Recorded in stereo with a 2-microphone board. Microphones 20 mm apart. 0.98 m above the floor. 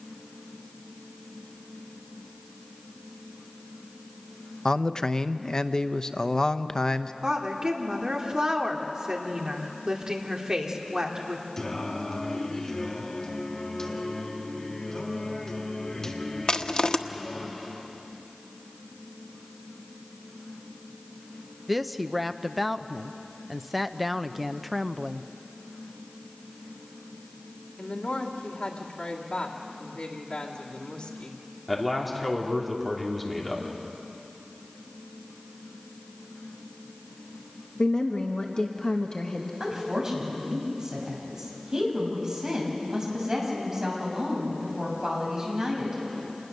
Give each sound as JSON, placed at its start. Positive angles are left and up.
{"t": 4.7, "sound": "a man speaking", "side_deg": 30, "distance_m": 0.7}
{"t": 7.2, "sound": "a woman speaking", "side_deg": -35, "distance_m": 2.5}
{"t": 11.6, "sound": "singing", "side_deg": 30, "distance_m": 1.5}
{"t": 16.5, "sound": "crushing", "side_deg": 45, "distance_m": 0.9}
{"t": 21.7, "sound": "a woman speaking", "side_deg": -5, "distance_m": 0.6}
{"t": 27.8, "sound": "a woman speaking", "side_deg": 80, "distance_m": 2.0}
{"t": 31.7, "sound": "a man speaking", "side_deg": 5, "distance_m": 3.0}
{"t": 37.8, "sound": "a woman speaking", "side_deg": 40, "distance_m": 1.1}
{"t": 39.6, "sound": "a woman speaking", "side_deg": -30, "distance_m": 6.5}